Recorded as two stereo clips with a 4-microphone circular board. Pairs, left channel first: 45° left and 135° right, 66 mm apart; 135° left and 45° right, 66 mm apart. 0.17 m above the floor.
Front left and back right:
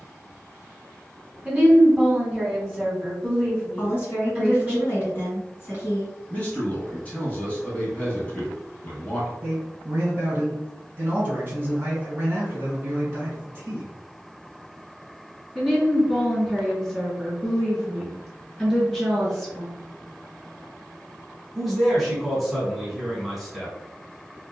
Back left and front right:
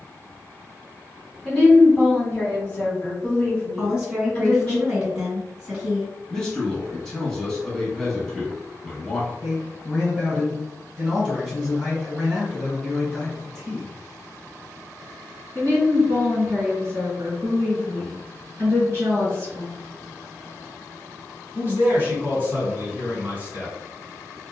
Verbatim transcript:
An involuntary observer, believe me. All is very briefly related then, said he. Mister Lloyd tells us of a peasant who, when walking... They ran about in, in all directions, and I, I ran after them and nearly died of fatigue. An involuntary observer, believe me, and a jealous one. Who's there? She called suddenly, hearing my step.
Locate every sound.
1.4 s a woman speaking: straight behind, 1.3 m
3.8 s a woman speaking: 25° left, 1.5 m
6.3 s a man speaking: 65° left, 1.0 m
9.4 s a man speaking: 150° right, 1.5 m
15.6 s a woman speaking: 45° right, 1.8 m
21.6 s a man speaking: 55° right, 1.2 m